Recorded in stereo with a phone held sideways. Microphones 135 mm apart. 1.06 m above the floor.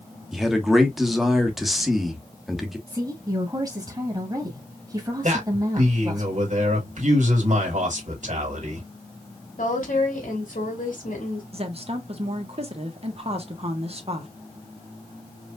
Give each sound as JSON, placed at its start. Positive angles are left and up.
{"t": 0.3, "sound": "a man speaking", "side_deg": 0, "distance_m": 1.3}
{"t": 2.9, "sound": "a woman speaking", "side_deg": -30, "distance_m": 1.5}
{"t": 5.2, "sound": "a man speaking", "side_deg": -70, "distance_m": 2.0}
{"t": 9.6, "sound": "a woman speaking", "side_deg": 80, "distance_m": 2.5}
{"t": 11.5, "sound": "a woman speaking", "side_deg": -50, "distance_m": 1.2}